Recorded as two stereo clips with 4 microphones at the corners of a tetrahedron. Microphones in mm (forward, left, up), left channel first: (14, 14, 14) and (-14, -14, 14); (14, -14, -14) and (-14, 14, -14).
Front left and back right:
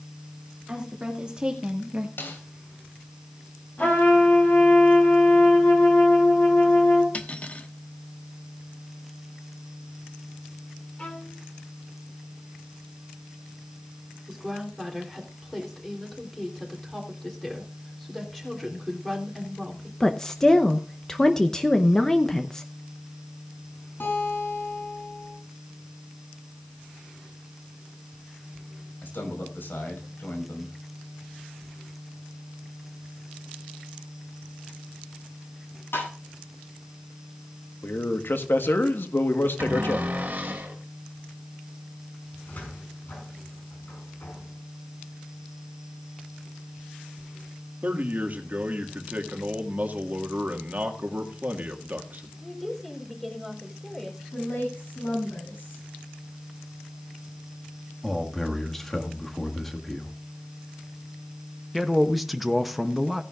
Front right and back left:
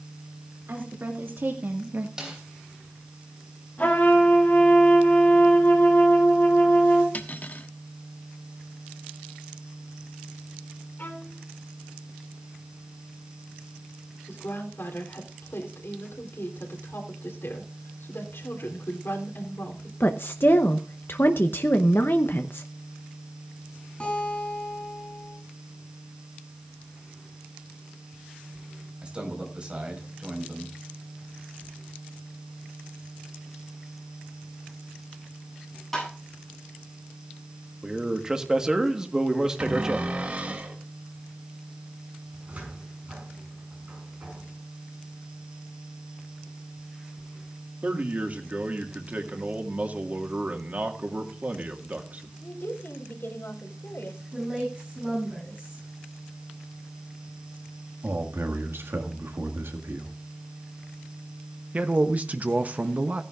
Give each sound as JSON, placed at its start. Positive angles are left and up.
{"t": 0.7, "sound": "a woman speaking", "azimuth_deg": 155, "distance_m": 3.0}
{"t": 2.2, "sound": "a snare drum", "azimuth_deg": 60, "distance_m": 3.5}
{"t": 3.8, "sound": "a trumpet", "azimuth_deg": 0, "distance_m": 5.5}
{"t": 7.1, "sound": "cutlery clinking", "azimuth_deg": -5, "distance_m": 1.1}
{"t": 11.0, "sound": "a violin", "azimuth_deg": -15, "distance_m": 2.5}
{"t": 14.3, "sound": "a woman speaking", "azimuth_deg": -40, "distance_m": 3.5}
{"t": 20.0, "sound": "a woman speaking", "azimuth_deg": -30, "distance_m": 0.8}
{"t": 24.0, "sound": "a guitar", "azimuth_deg": 15, "distance_m": 8.5}
{"t": 29.0, "sound": "a man speaking", "azimuth_deg": 70, "distance_m": 5.0}
{"t": 35.9, "sound": "tapping", "azimuth_deg": 40, "distance_m": 9.5}
{"t": 37.8, "sound": "a man speaking", "azimuth_deg": 60, "distance_m": 1.5}
{"t": 39.6, "sound": "a cupboard door", "azimuth_deg": -175, "distance_m": 3.0}
{"t": 42.3, "sound": "a cupboard door", "azimuth_deg": 80, "distance_m": 6.0}
{"t": 47.8, "sound": "a man speaking", "azimuth_deg": 180, "distance_m": 1.9}
{"t": 52.4, "sound": "a woman speaking", "azimuth_deg": -40, "distance_m": 4.5}
{"t": 54.3, "sound": "a woman speaking", "azimuth_deg": 70, "distance_m": 9.0}
{"t": 58.0, "sound": "a man speaking", "azimuth_deg": 125, "distance_m": 1.9}
{"t": 61.7, "sound": "a man speaking", "azimuth_deg": 140, "distance_m": 0.7}